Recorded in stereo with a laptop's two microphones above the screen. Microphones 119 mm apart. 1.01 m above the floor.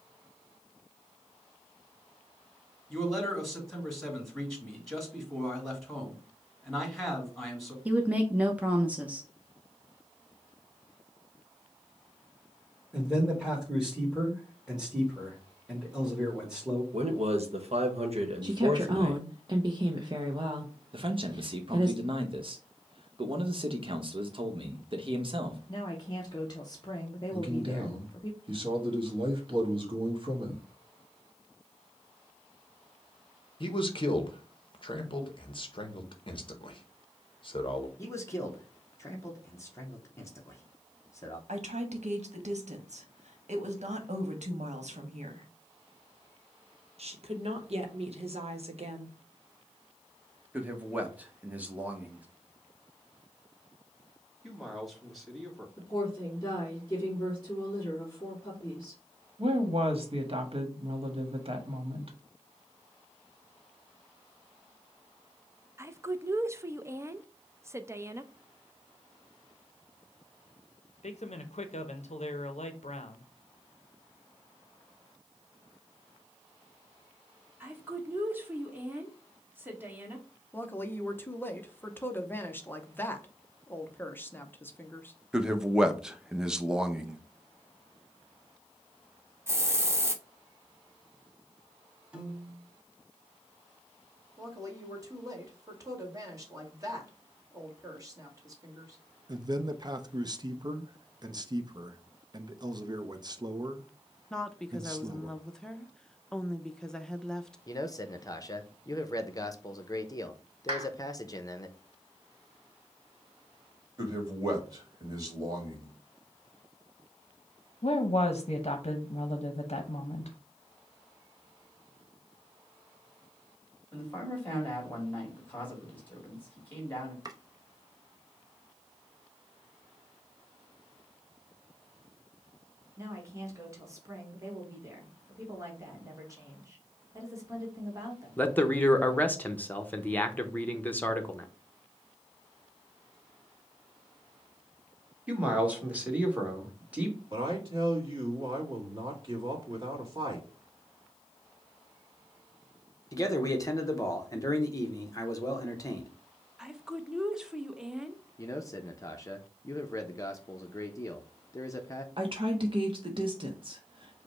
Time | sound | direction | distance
2.9 | a man speaking | 5° left (ahead or behind) | 2 m
7.8 | a woman speaking | 10° right (ahead or behind) | 0.7 m
12.9 | a man speaking | 5° right (ahead or behind) | 1.4 m
16.9 | a man speaking | 60° right (ahead or behind) | 1.0 m
18.4 | a woman speaking | 40° right (ahead or behind) | 0.5 m
20.9 | a man speaking | 45° right (ahead or behind) | 1.0 m
25.7 | a woman speaking | 35° left (ahead or behind) | 0.5 m
27.3 | a man speaking | 45° right (ahead or behind) | 1.5 m
33.6 | a man speaking | 45° left (ahead or behind) | 0.7 m
38.0 | a man speaking | 25° left (ahead or behind) | 0.7 m
41.5 | a woman speaking | 75° right (ahead or behind) | 1.1 m
47.0 | a woman speaking | 60° right (ahead or behind) | 0.9 m
50.5 | a man speaking | 15° right (ahead or behind) | 1.0 m
54.4 | a man speaking | centre (ahead or behind) | 2.0 m
55.8 | a woman speaking | 25° left (ahead or behind) | 2.5 m
59.4 | a woman speaking | 50° right (ahead or behind) | 1.3 m
65.8 | a woman speaking | 25° right (ahead or behind) | 0.5 m
71.0 | a man speaking | 70° left (ahead or behind) | 0.6 m
77.6 | a woman speaking | 15° right (ahead or behind) | 1.6 m
80.5 | a woman speaking | 15° left (ahead or behind) | 0.6 m
85.3 | a man speaking | 5° right (ahead or behind) | 0.7 m
89.5 | a hiss | 20° right (ahead or behind) | 0.8 m
92.1 | a piano | 10° right (ahead or behind) | 1.4 m
94.4 | a woman speaking | 30° right (ahead or behind) | 1.7 m
99.3 | a man speaking | 35° right (ahead or behind) | 0.6 m
104.3 | a woman speaking | 5° left (ahead or behind) | 0.6 m
107.7 | a man speaking | 30° left (ahead or behind) | 0.7 m
110.7 | a clap | 45° right (ahead or behind) | 1.5 m
114.0 | a man speaking | 30° right (ahead or behind) | 1.8 m
117.8 | a woman speaking | 55° left (ahead or behind) | 0.7 m
123.9 | a man speaking | 15° left (ahead or behind) | 2.0 m
127.2 | chopping | 35° right (ahead or behind) | 0.7 m
133.0 | a woman speaking | 25° right (ahead or behind) | 1.1 m
138.4 | a man speaking | 15° left (ahead or behind) | 0.8 m
145.3 | a man speaking | 10° right (ahead or behind) | 1.6 m
147.3 | a man speaking | 35° right (ahead or behind) | 2.0 m
153.1 | a man speaking | 30° left (ahead or behind) | 0.8 m
156.6 | a woman speaking | 5° right (ahead or behind) | 0.8 m
158.4 | a man speaking | 25° left (ahead or behind) | 0.5 m
162.2 | a woman speaking | 45° right (ahead or behind) | 0.6 m